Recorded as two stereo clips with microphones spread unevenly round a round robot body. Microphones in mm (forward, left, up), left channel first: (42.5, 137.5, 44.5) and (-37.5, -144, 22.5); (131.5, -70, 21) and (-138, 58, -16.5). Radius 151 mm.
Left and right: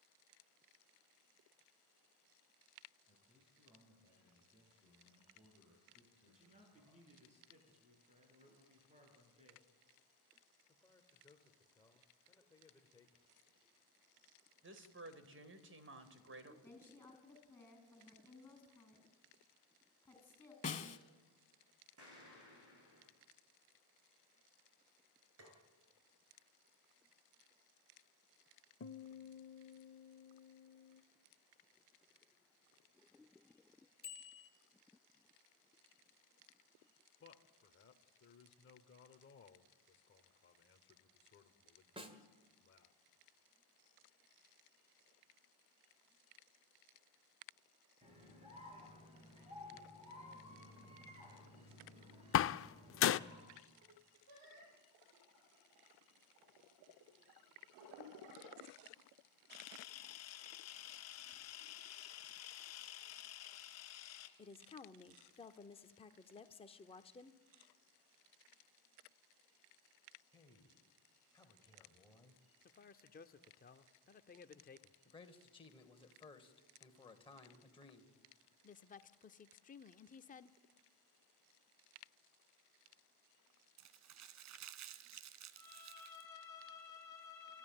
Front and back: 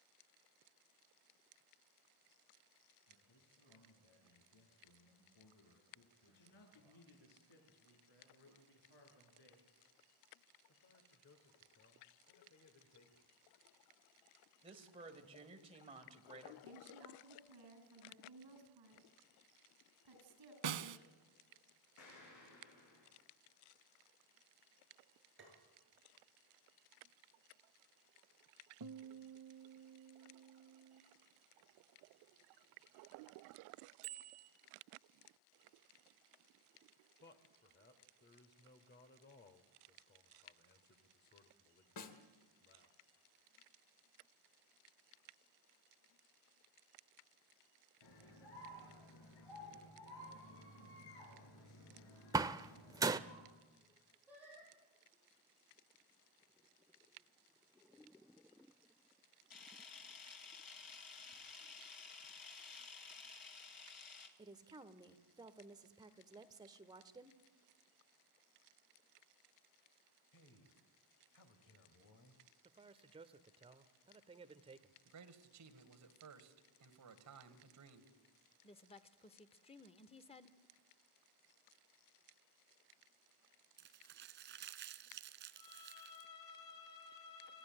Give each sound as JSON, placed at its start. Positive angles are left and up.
{"t": 3.1, "sound": "a man speaking", "azimuth_deg": -30, "distance_m": 7.5}
{"t": 6.3, "sound": "a man speaking", "azimuth_deg": -35, "distance_m": 7.0}
{"t": 10.7, "sound": "a man speaking", "azimuth_deg": -5, "distance_m": 1.9}
{"t": 14.6, "sound": "a woman speaking", "azimuth_deg": -140, "distance_m": 2.0}
{"t": 16.6, "sound": "a woman speaking", "azimuth_deg": 155, "distance_m": 5.0}
{"t": 20.6, "sound": "a snare drum", "azimuth_deg": 145, "distance_m": 1.1}
{"t": 22.0, "sound": "an explosion", "azimuth_deg": -60, "distance_m": 9.0}
{"t": 25.4, "sound": "tapping", "azimuth_deg": -150, "distance_m": 6.0}
{"t": 28.8, "sound": "a guitar", "azimuth_deg": 125, "distance_m": 0.9}
{"t": 34.0, "sound": "a bicycle bell", "azimuth_deg": 145, "distance_m": 3.5}
{"t": 37.2, "sound": "a man speaking", "azimuth_deg": 30, "distance_m": 1.3}
{"t": 42.0, "sound": "a snare drum", "azimuth_deg": -40, "distance_m": 1.9}
{"t": 48.0, "sound": "a scream", "azimuth_deg": -35, "distance_m": 8.0}
{"t": 52.3, "sound": "a door slam", "azimuth_deg": 90, "distance_m": 0.6}
{"t": 54.3, "sound": "singing", "azimuth_deg": -120, "distance_m": 10.0}
{"t": 59.5, "sound": "a camera shutter", "azimuth_deg": 35, "distance_m": 2.0}
{"t": 64.4, "sound": "a woman speaking", "azimuth_deg": 125, "distance_m": 1.0}
{"t": 70.3, "sound": "a man speaking", "azimuth_deg": -5, "distance_m": 2.0}
{"t": 72.7, "sound": "a man speaking", "azimuth_deg": 115, "distance_m": 0.8}
{"t": 75.0, "sound": "a man speaking", "azimuth_deg": 150, "distance_m": 1.9}
{"t": 78.6, "sound": "a woman speaking", "azimuth_deg": 40, "distance_m": 0.8}
{"t": 83.8, "sound": "crumpling", "azimuth_deg": -145, "distance_m": 0.7}
{"t": 85.6, "sound": "a violin", "azimuth_deg": -5, "distance_m": 4.5}